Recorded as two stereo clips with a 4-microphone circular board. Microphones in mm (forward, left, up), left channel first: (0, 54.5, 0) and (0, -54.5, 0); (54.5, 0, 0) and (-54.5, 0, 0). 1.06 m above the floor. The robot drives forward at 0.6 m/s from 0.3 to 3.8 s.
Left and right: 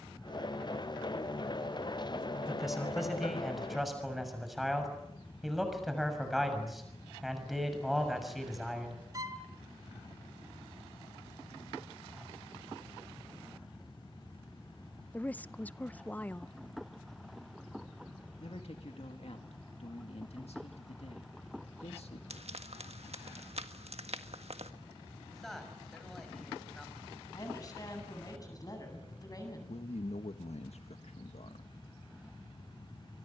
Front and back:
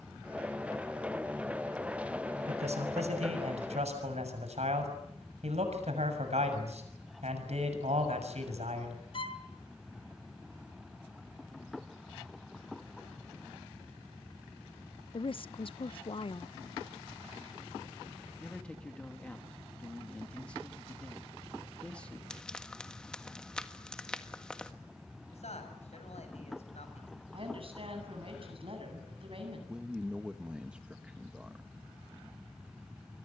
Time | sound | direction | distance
2.5 | a man speaking | straight behind | 6 m
9.1 | a violin | 35° right | 1.9 m
15.1 | a woman speaking | 20° left | 0.6 m
18.4 | a man speaking | 80° left | 2 m
22.3 | frying | 85° right | 1.6 m
25.3 | a man speaking | straight ahead | 7 m
27.3 | a woman speaking | 145° left | 8.5 m
29.7 | a man speaking | 100° left | 1.0 m